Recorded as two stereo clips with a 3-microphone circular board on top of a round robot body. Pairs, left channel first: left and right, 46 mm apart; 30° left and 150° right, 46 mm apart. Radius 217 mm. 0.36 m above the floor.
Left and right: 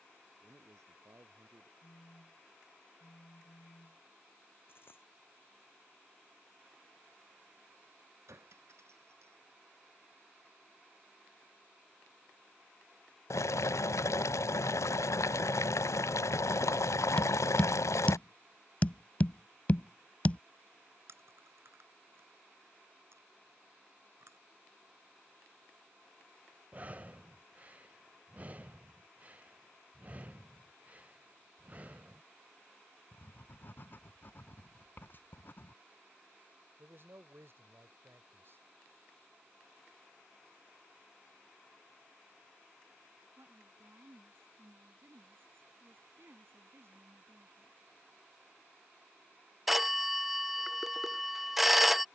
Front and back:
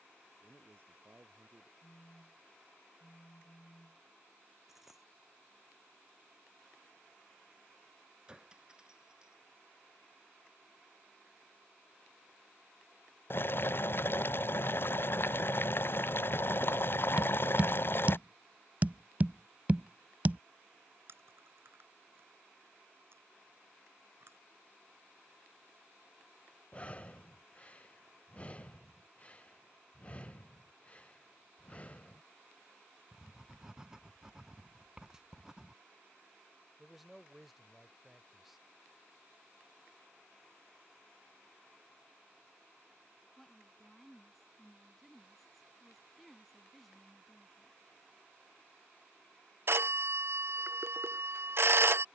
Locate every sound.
0.4 s a man speaking: 105° right
1.8 s a phone buzzing: 75° left
4.7 s a dropped coin: 130° left
8.3 s a clink: 75° right
13.3 s boiling: 75° left
17.2 s tapping: 150° left
21.1 s chewing: 115° right
26.7 s breathing: 30° right
33.1 s writing: 135° left
36.8 s a man speaking: 60° right
43.4 s a woman speaking: 55° right
49.7 s a phone ringing: straight behind